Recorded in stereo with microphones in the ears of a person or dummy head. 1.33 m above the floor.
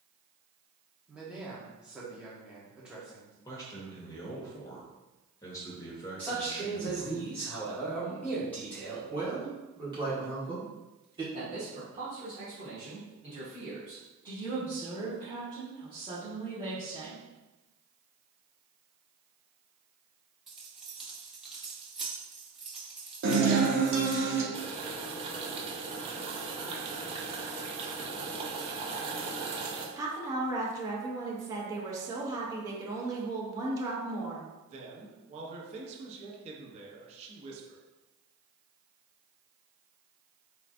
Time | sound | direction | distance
1.1 | a man speaking | 5° right (ahead or behind) | 1.0 m
3.5 | a man speaking | 20° left (ahead or behind) | 0.8 m
6.2 | a man speaking | 10° left (ahead or behind) | 1.9 m
9.1 | a man speaking | 20° right (ahead or behind) | 1.4 m
11.3 | a man speaking | 35° right (ahead or behind) | 1.3 m
14.2 | a woman speaking | 20° right (ahead or behind) | 1.3 m
20.5 | keys jangling | centre (ahead or behind) | 0.9 m
23.2 | a guitar | 60° right (ahead or behind) | 0.7 m
24.5 | boiling | 30° right (ahead or behind) | 0.7 m
30.0 | a woman speaking | 15° right (ahead or behind) | 0.7 m
34.7 | a man speaking | 35° right (ahead or behind) | 0.7 m